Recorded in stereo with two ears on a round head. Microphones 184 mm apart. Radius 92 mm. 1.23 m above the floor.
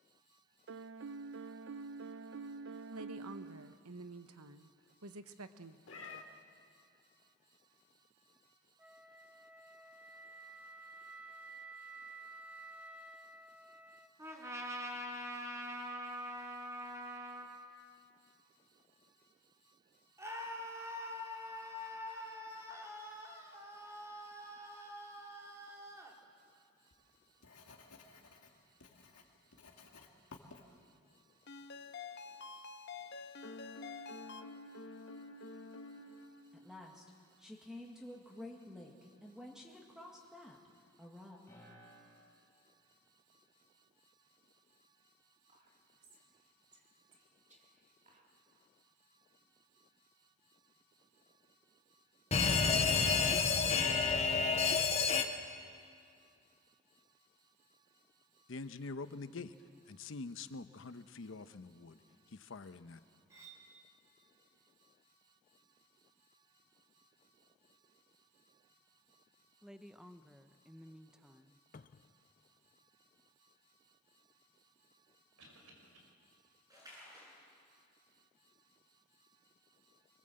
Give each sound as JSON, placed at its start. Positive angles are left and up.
{"t": 0.7, "sound": "a piano", "side_deg": -65, "distance_m": 0.6}
{"t": 2.9, "sound": "a woman speaking", "side_deg": -80, "distance_m": 1.0}
{"t": 5.9, "sound": "a cat meowing", "side_deg": 65, "distance_m": 1.6}
{"t": 8.8, "sound": "a flute", "side_deg": -5, "distance_m": 0.6}
{"t": 14.2, "sound": "a trumpet", "side_deg": -15, "distance_m": 2.5}
{"t": 20.2, "sound": "a scream", "side_deg": -15, "distance_m": 3.5}
{"t": 26.9, "sound": "writing", "side_deg": 85, "distance_m": 2.0}
{"t": 31.5, "sound": "a ringtone", "side_deg": 55, "distance_m": 0.9}
{"t": 33.4, "sound": "a piano", "side_deg": 70, "distance_m": 1.7}
{"t": 36.5, "sound": "a woman speaking", "side_deg": -5, "distance_m": 2.0}
{"t": 41.5, "sound": "a piano", "side_deg": 10, "distance_m": 10.0}
{"t": 45.5, "sound": "whispering", "side_deg": -35, "distance_m": 3.5}
{"t": 52.3, "sound": "a fire alarm", "side_deg": 35, "distance_m": 1.3}
{"t": 58.5, "sound": "a man speaking", "side_deg": 65, "distance_m": 0.9}
{"t": 63.3, "sound": "cutlery clinking", "side_deg": -15, "distance_m": 2.5}
{"t": 69.6, "sound": "a woman speaking", "side_deg": -5, "distance_m": 0.8}
{"t": 71.7, "sound": "a cupboard door", "side_deg": 45, "distance_m": 0.6}
{"t": 75.4, "sound": "a cough", "side_deg": -85, "distance_m": 6.0}
{"t": 76.7, "sound": "a splash", "side_deg": -20, "distance_m": 8.5}